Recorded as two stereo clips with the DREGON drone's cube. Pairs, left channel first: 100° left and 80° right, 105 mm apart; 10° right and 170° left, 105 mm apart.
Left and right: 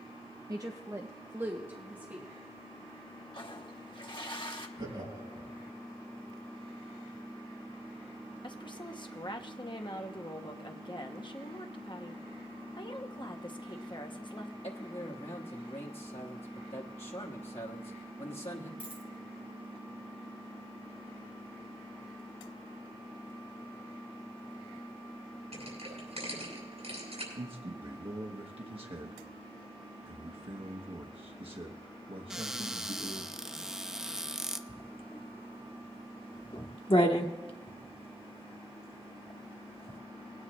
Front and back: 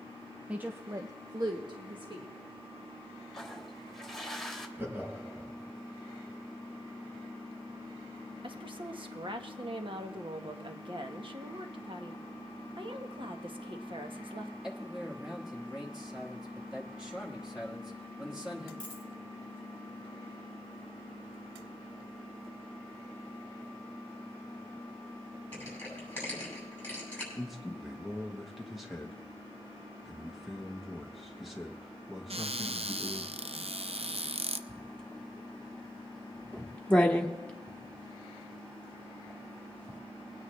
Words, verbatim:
Major flute, his feet. As Priscilla scratched the name out of the roll book again, she remarked to Patty, I am glad this Kate Ferris has left everywhere around him reigned silence, but that charming silence when the sun had... Instantly, Laura lifted his head, and in a failing voice, he said, while something of the old... Writing.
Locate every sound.
0.5 s a woman speaking: 115° right, 0.6 m; by 2.3 s 155° right, 1.4 m
3.3 s a toilet flushing: 75° left, 1.1 m
4.8 s laughter: 120° right, 5 m
8.4 s a woman speaking: 135° left, 1.2 m
14.6 s a man speaking: 85° left, 1.2 m
18.8 s a dropped coin: 155° right, 3.5 m
25.5 s crushing: 85° right, 7 m
27.4 s a man speaking: 100° right, 1.1 m
32.3 s a cupboard door: 165° right, 0.6 m
34.7 s writing: 70° left, 1.1 m